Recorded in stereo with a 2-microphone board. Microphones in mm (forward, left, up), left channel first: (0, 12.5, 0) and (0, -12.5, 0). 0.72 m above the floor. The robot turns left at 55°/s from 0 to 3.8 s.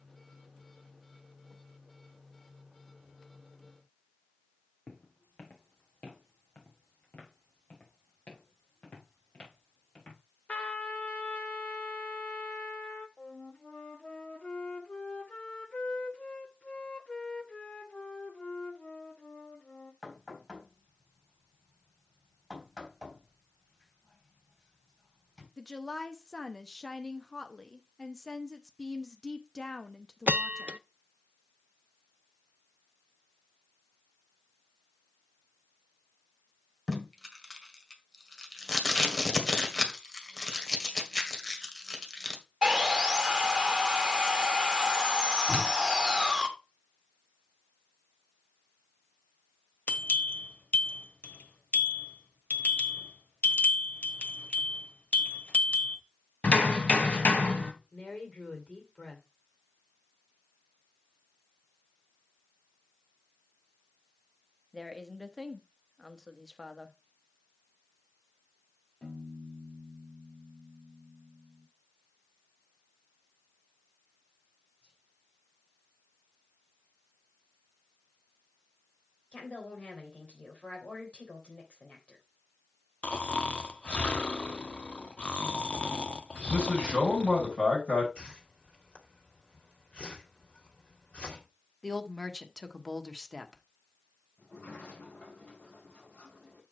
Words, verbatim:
The July sun is shining hotly and sends its beams deep down into the water. Mary drew a deep breath. There isn't a thing, answered his father. Captain Bill won't have anything to do, for I've ordered Tiggle to mix the nectar. This is shown by the fact that the old merchant took a bolder step.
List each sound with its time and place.
4.9 s footsteps: 65° left (ahead or behind), 1.7 m; by 10.2 s 50° left (ahead or behind), 6 m
10.5 s a trumpet: 55° left (ahead or behind), 0.8 m
13.2 s a flute: 55° left (ahead or behind), 1.3 m
20.0 s knocking: 10° left (ahead or behind), 3 m
25.6 s a woman speaking: 25° left (ahead or behind), 0.7 m
30.3 s a bell: 60° right (ahead or behind), 0.5 m
36.9 s tape being pulled: 15° left (ahead or behind), 1.8 m
42.6 s sawing: 25° right (ahead or behind), 1.2 m
45.5 s a door slam: 35° left (ahead or behind), 5 m
49.9 s a bell: 80° left, 1.4 m
56.4 s hammering: 70° left (ahead or behind), 1.7 m
57.9 s a woman speaking: 60° left (ahead or behind), 2 m
64.7 s a woman speaking: 5° right (ahead or behind), 1.0 m
69.0 s a piano: 45° left (ahead or behind), 3 m
74.8 s whispering: 45° left (ahead or behind), 4 m
79.3 s a woman speaking: 40° left (ahead or behind), 3.5 m
83.0 s snoring: 45° left (ahead or behind), 0.8 m
86.5 s a man speaking: 50° left (ahead or behind), 6 m
88.2 s a whoosh: 50° left (ahead or behind), 2 m
91.8 s a woman speaking: 25° left (ahead or behind), 1.2 m
94.4 s a sliding door: 75° left (ahead or behind), 3 m